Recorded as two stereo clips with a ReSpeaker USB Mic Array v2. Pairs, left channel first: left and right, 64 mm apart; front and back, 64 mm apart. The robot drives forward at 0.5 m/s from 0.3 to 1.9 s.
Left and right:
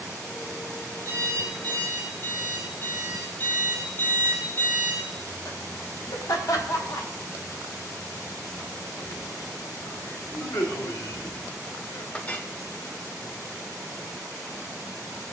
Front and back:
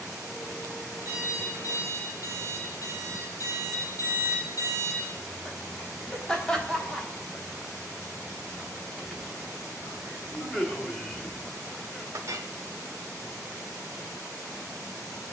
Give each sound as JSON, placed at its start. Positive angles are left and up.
{"t": 1.1, "sound": "an alarm clock", "azimuth_deg": 30, "distance_m": 8.0}
{"t": 5.2, "sound": "laughter", "azimuth_deg": 80, "distance_m": 3.5}
{"t": 12.1, "sound": "a clink", "azimuth_deg": 155, "distance_m": 1.1}